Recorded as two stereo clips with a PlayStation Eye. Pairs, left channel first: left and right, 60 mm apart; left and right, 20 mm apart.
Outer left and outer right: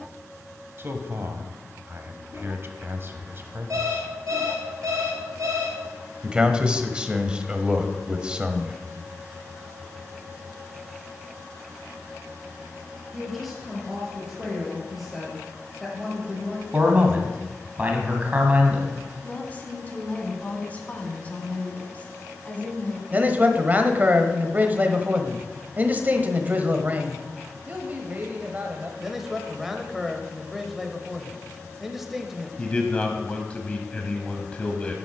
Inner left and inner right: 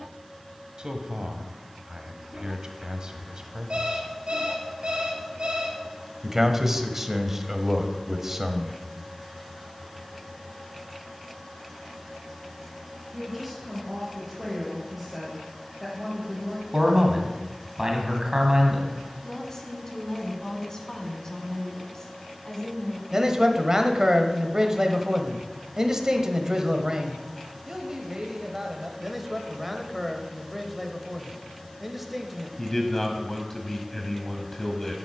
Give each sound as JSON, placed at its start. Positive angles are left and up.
{"t": 0.8, "sound": "a man speaking", "side_deg": -45, "distance_m": 1.2}
{"t": 3.7, "sound": "an alarm clock", "side_deg": -65, "distance_m": 3.5}
{"t": 6.2, "sound": "a man speaking", "side_deg": -15, "distance_m": 1.1}
{"t": 13.1, "sound": "a woman speaking", "side_deg": 0, "distance_m": 5.0}
{"t": 16.7, "sound": "a man speaking", "side_deg": -30, "distance_m": 1.8}
{"t": 19.2, "sound": "a woman speaking", "side_deg": 25, "distance_m": 2.0}
{"t": 23.1, "sound": "a man speaking", "side_deg": -30, "distance_m": 1.0}
{"t": 27.7, "sound": "a woman speaking", "side_deg": -30, "distance_m": 1.1}
{"t": 29.0, "sound": "a man speaking", "side_deg": -5, "distance_m": 1.0}
{"t": 32.6, "sound": "a man speaking", "side_deg": 20, "distance_m": 1.3}